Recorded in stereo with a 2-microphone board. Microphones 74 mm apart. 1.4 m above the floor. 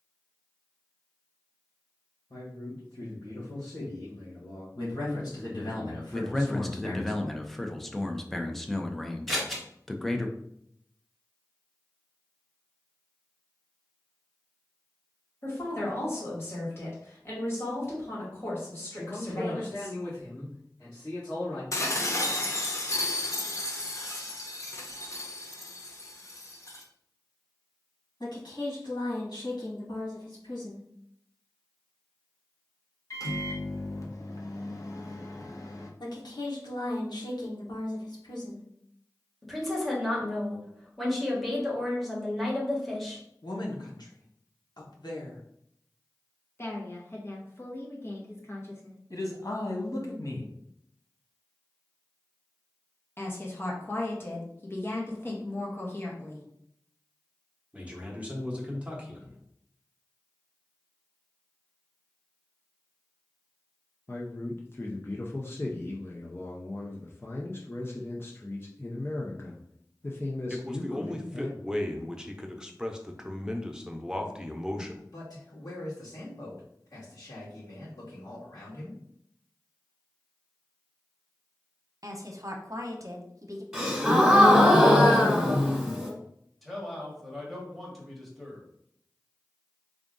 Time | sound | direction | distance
2.3 | a man speaking | 80° left | 1.6 m
4.8 | a man speaking | 85° left | 1.5 m
6.1 | a man speaking | 5° left (ahead or behind) | 0.5 m
9.3 | scissors | centre (ahead or behind) | 1.1 m
15.4 | a woman speaking | 35° left (ahead or behind) | 2.0 m
19.0 | a man speaking | 50° left (ahead or behind) | 2 m
21.7 | dishes clattering | 45° left (ahead or behind) | 0.6 m
28.2 | a woman speaking | 80° left | 2.0 m
33.1 | a microwave | 50° left (ahead or behind) | 0.7 m
36.0 | a woman speaking | 75° left (ahead or behind) | 1.0 m
39.4 | a woman speaking | centre (ahead or behind) | 1.3 m
43.4 | a woman speaking | 75° left (ahead or behind) | 1.1 m
46.6 | a woman speaking | 35° left (ahead or behind) | 0.9 m
49.1 | a man speaking | 55° left (ahead or behind) | 0.9 m
53.2 | a woman speaking | 30° left (ahead or behind) | 1.1 m
57.7 | a man speaking | 20° right (ahead or behind) | 1.1 m
64.1 | a man speaking | 35° left (ahead or behind) | 0.5 m
70.5 | a man speaking | 10° right (ahead or behind) | 0.6 m
75.1 | a man speaking | 60° left (ahead or behind) | 2.5 m
82.0 | a woman speaking | 50° right (ahead or behind) | 0.7 m
83.7 | a gasp | 10° right (ahead or behind) | 1.3 m
86.6 | a man speaking | centre (ahead or behind) | 1.3 m